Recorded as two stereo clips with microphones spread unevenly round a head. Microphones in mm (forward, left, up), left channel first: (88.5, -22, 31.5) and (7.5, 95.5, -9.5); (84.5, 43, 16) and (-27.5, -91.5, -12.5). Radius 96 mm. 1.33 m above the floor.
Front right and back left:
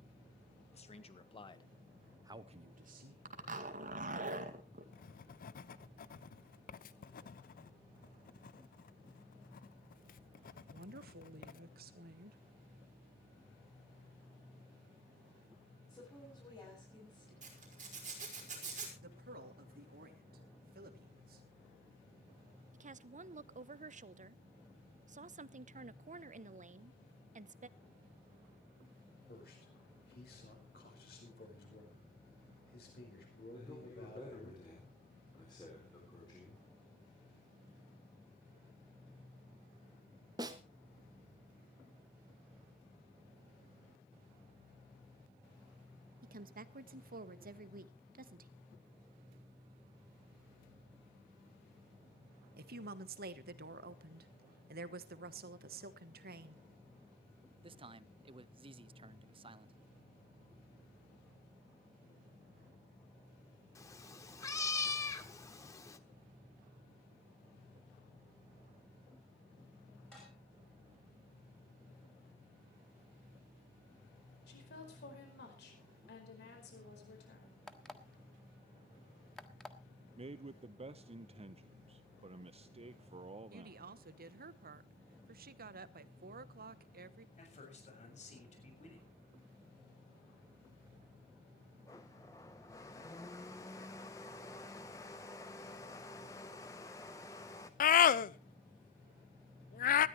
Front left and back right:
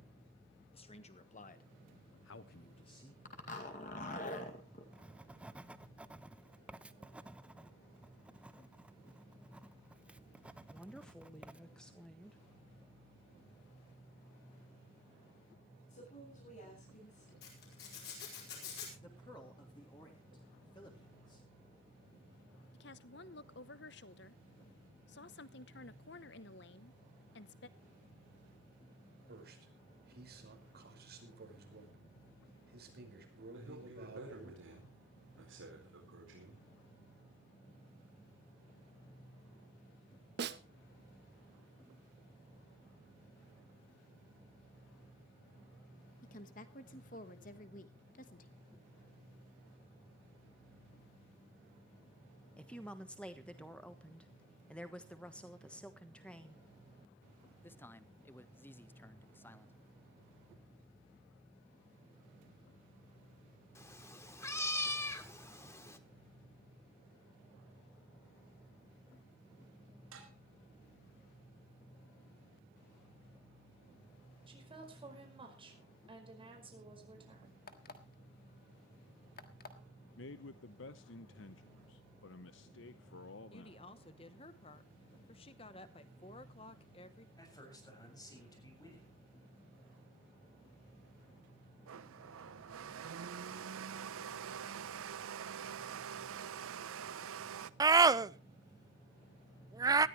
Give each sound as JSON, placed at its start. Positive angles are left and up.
{"t": 0.7, "sound": "a man speaking", "azimuth_deg": -10, "distance_m": 2.5}
{"t": 3.2, "sound": "a zipper", "azimuth_deg": 105, "distance_m": 2.0}
{"t": 4.9, "sound": "writing", "azimuth_deg": -45, "distance_m": 0.7}
{"t": 10.7, "sound": "a woman speaking", "azimuth_deg": 140, "distance_m": 1.5}
{"t": 15.9, "sound": "a woman speaking", "azimuth_deg": 10, "distance_m": 8.5}
{"t": 17.4, "sound": "a zipper", "azimuth_deg": 95, "distance_m": 5.5}
{"t": 19.0, "sound": "a man speaking", "azimuth_deg": 120, "distance_m": 2.5}
{"t": 22.7, "sound": "a woman speaking", "azimuth_deg": 90, "distance_m": 0.8}
{"t": 29.3, "sound": "a man speaking", "azimuth_deg": -100, "distance_m": 5.0}
{"t": 33.5, "sound": "a man speaking", "azimuth_deg": -125, "distance_m": 4.5}
{"t": 40.4, "sound": "a snare drum", "azimuth_deg": -165, "distance_m": 0.7}
{"t": 46.2, "sound": "a woman speaking", "azimuth_deg": 100, "distance_m": 1.1}
{"t": 52.6, "sound": "a woman speaking", "azimuth_deg": 135, "distance_m": 1.2}
{"t": 57.6, "sound": "a man speaking", "azimuth_deg": 135, "distance_m": 0.5}
{"t": 63.8, "sound": "a cat meowing", "azimuth_deg": -10, "distance_m": 1.2}
{"t": 70.1, "sound": "dishes clattering", "azimuth_deg": -140, "distance_m": 5.0}
{"t": 74.5, "sound": "a woman speaking", "azimuth_deg": -70, "distance_m": 5.0}
{"t": 77.7, "sound": "an alarm clock", "azimuth_deg": 25, "distance_m": 1.6}
{"t": 80.2, "sound": "a man speaking", "azimuth_deg": 70, "distance_m": 0.6}
{"t": 83.5, "sound": "a woman speaking", "azimuth_deg": 115, "distance_m": 0.9}
{"t": 87.4, "sound": "a man speaking", "azimuth_deg": -20, "distance_m": 7.0}
{"t": 91.9, "sound": "a blender", "azimuth_deg": -130, "distance_m": 0.7}
{"t": 97.8, "sound": "a scream", "azimuth_deg": -80, "distance_m": 0.6}